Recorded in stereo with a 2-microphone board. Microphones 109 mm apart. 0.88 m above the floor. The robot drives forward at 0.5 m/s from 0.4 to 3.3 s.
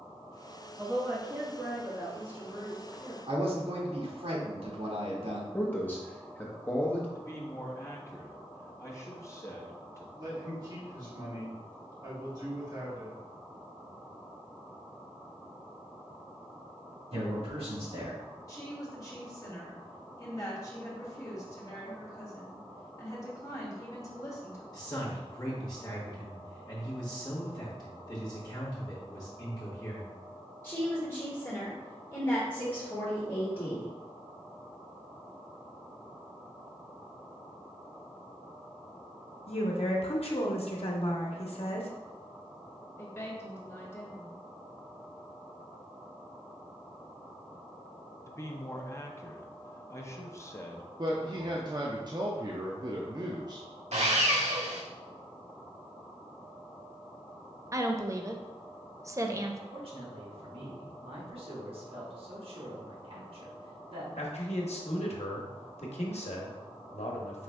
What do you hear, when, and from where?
0.8 s a woman speaking: 40° right (ahead or behind), 1.3 m; by 3.2 s 20° right (ahead or behind), 2 m
3.3 s a man speaking: 60° right (ahead or behind), 1.3 m
5.5 s a man speaking: 15° left (ahead or behind), 1.1 m
7.2 s a man speaking: 30° left (ahead or behind), 1.1 m
10.2 s a man speaking: 35° right (ahead or behind), 2.5 m
17.1 s a man speaking: 65° right (ahead or behind), 2 m
18.5 s a woman speaking: 30° left (ahead or behind), 1.7 m
24.7 s a man speaking: 40° left (ahead or behind), 1.7 m
30.6 s a woman speaking: 25° left (ahead or behind), 2 m
32.5 s a woman speaking: 20° left (ahead or behind), 1.8 m
39.5 s a woman speaking: 65° left (ahead or behind), 1.0 m
43.0 s a woman speaking: 25° left (ahead or behind), 1.0 m
48.3 s a man speaking: 25° left (ahead or behind), 0.5 m
51.0 s a man speaking: 40° right (ahead or behind), 0.5 m
53.9 s sawing: 80° right, 0.9 m
57.7 s a woman speaking: 30° right (ahead or behind), 0.5 m
59.7 s a man speaking: 60° right (ahead or behind), 1.7 m
64.2 s a man speaking: 75° left (ahead or behind), 1.0 m